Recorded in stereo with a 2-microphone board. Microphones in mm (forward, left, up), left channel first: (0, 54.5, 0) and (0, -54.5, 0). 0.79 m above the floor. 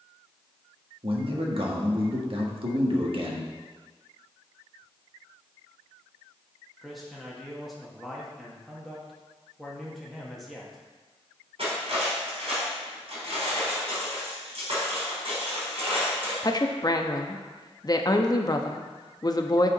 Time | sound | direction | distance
1.0 | a man speaking | 55° right (ahead or behind) | 1.5 m
6.8 | a man speaking | centre (ahead or behind) | 1.4 m
11.6 | cutlery clinking | 60° right (ahead or behind) | 4 m
16.4 | a woman speaking | 40° left (ahead or behind) | 0.7 m